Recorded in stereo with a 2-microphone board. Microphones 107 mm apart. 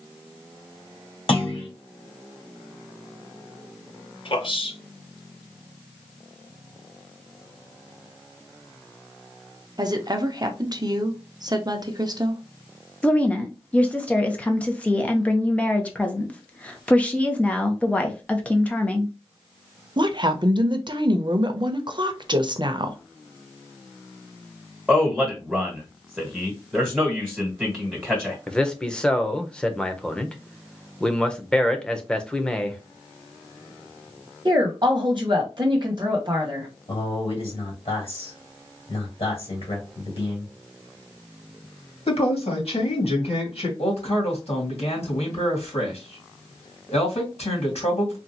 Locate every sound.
1.3 s a clunk: 60° left (ahead or behind), 1.8 m
4.2 s a man speaking: 55° left (ahead or behind), 1.2 m
9.8 s a woman speaking: 40° right (ahead or behind), 0.6 m
13.0 s a woman speaking: 15° left (ahead or behind), 0.7 m
20.0 s a woman speaking: 45° right (ahead or behind), 0.6 m
24.9 s a man speaking: 5° right (ahead or behind), 1.4 m
28.5 s a man speaking: 10° left (ahead or behind), 0.6 m
34.5 s a woman speaking: 40° right (ahead or behind), 1.0 m
36.9 s a man speaking: 65° left (ahead or behind), 2.5 m
42.1 s a woman speaking: 75° left (ahead or behind), 1.8 m
43.8 s a man speaking: 80° left, 2 m